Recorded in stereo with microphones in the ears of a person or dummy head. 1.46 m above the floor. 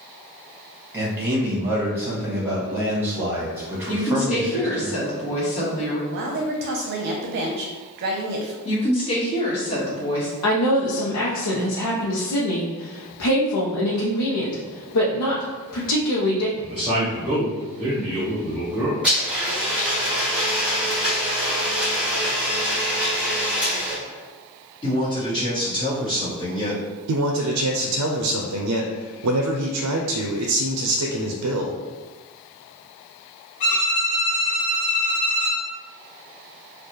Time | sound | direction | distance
0.9 | a man speaking | 15° right (ahead or behind) | 1.5 m
3.9 | a woman speaking | 40° left (ahead or behind) | 1.5 m
6.1 | a woman speaking | 50° right (ahead or behind) | 0.8 m
8.7 | a woman speaking | 30° left (ahead or behind) | 1.7 m
10.4 | a woman speaking | 85° left | 0.7 m
16.6 | a man speaking | 5° right (ahead or behind) | 1.4 m
19.0 | a blender | 5° right (ahead or behind) | 1.1 m
24.8 | a man speaking | 20° left (ahead or behind) | 1.7 m
27.1 | a man speaking | 80° right | 0.5 m
33.6 | a violin | 35° left (ahead or behind) | 1.8 m